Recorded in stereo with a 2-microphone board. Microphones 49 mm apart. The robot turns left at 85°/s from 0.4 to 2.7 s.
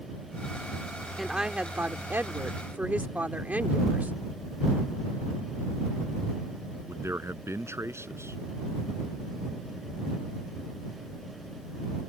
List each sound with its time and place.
1.2 s a woman speaking: straight ahead; by 4.1 s 130° right
6.9 s a man speaking: 70° right (ahead or behind)